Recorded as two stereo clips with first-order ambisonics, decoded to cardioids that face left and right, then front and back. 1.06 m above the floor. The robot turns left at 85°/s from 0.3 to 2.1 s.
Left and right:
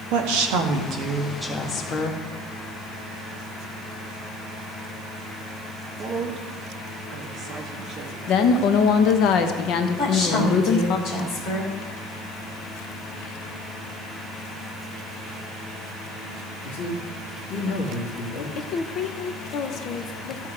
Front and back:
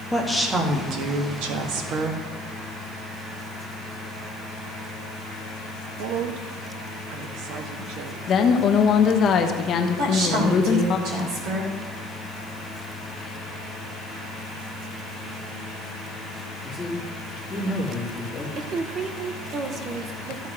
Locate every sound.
0.1 s a woman speaking: 85° right, 1.4 m; by 2.2 s 125° left, 1.4 m
6.0 s a woman speaking: 160° right, 1.3 m
8.3 s a woman speaking: 55° left, 1.0 m
10.0 s a woman speaking: 145° left, 3 m
16.6 s a man speaking: 80° left, 2.5 m
18.6 s a woman speaking: 130° left, 0.7 m